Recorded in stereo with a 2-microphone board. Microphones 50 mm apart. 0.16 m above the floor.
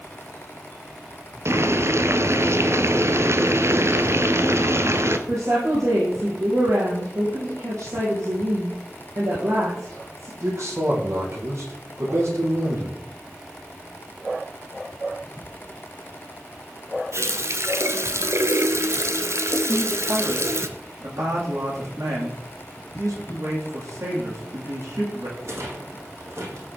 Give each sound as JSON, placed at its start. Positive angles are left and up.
{"t": 1.4, "sound": "boiling", "side_deg": -55, "distance_m": 1.4}
{"t": 5.3, "sound": "a woman speaking", "side_deg": -70, "distance_m": 7.0}
{"t": 10.4, "sound": "a man speaking", "side_deg": -55, "distance_m": 8.0}
{"t": 17.1, "sound": "a running tap", "side_deg": -55, "distance_m": 1.5}
{"t": 19.7, "sound": "a man speaking", "side_deg": -70, "distance_m": 7.5}
{"t": 25.4, "sound": "a rattle", "side_deg": -55, "distance_m": 4.0}